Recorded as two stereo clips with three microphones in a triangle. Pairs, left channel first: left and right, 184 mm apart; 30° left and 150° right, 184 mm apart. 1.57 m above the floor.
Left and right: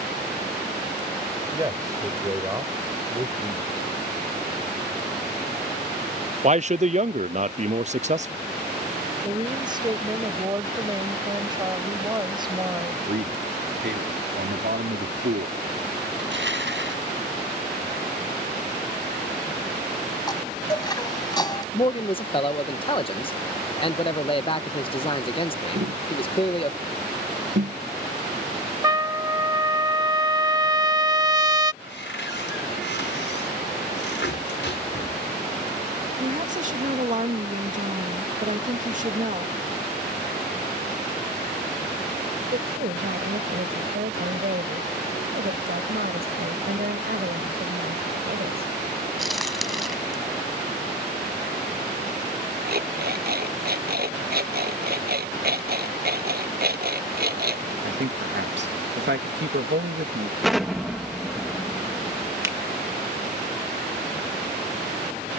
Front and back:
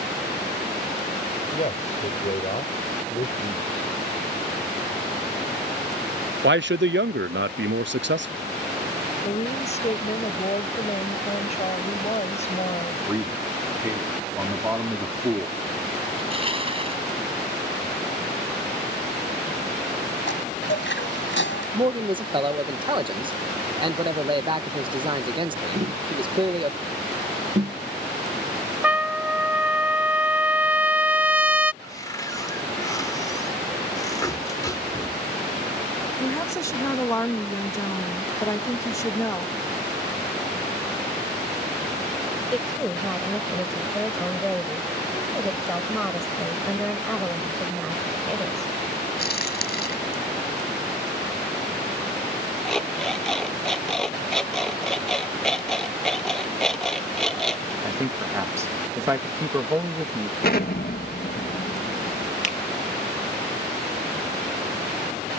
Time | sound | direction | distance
1.5 | a man speaking | 20° right | ?
6.4 | a man speaking | 145° right | ?
9.2 | a woman speaking | 25° right | ?
13.0 | a man speaking | 75° right | ?
16.2 | crushing | 90° right | ?
20.3 | a chime | 20° left | ?
21.7 | a man speaking | 150° left | ?
25.8 | tapping | 100° right | ?
28.8 | a trumpet | 85° right | ?
31.8 | a cupboard door | 100° left | ?
36.2 | a woman speaking | 45° right | ?
42.5 | a woman speaking | 60° right | ?
49.2 | a crack | straight ahead | ?
52.6 | an alarm clock | 55° right | ?
57.8 | a man speaking | 75° right | ?
60.4 | an explosion | straight ahead | ?
62.4 | a finger snap | 15° right | ?